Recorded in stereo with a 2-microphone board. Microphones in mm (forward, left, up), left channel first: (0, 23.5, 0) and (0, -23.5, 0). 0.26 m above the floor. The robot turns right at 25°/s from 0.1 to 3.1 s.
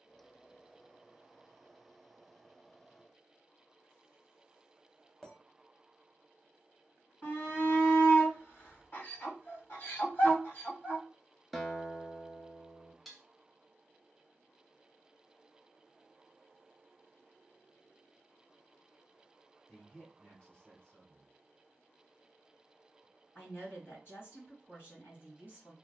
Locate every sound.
5.2 s a clink: 5° left (ahead or behind), 0.7 m
7.2 s a shout: 40° left (ahead or behind), 1.7 m
11.5 s a guitar: centre (ahead or behind), 0.7 m
13.1 s dishes clattering: centre (ahead or behind), 0.6 m
19.7 s a man speaking: 15° left (ahead or behind), 1.0 m
23.4 s a woman speaking: 45° left (ahead or behind), 1.8 m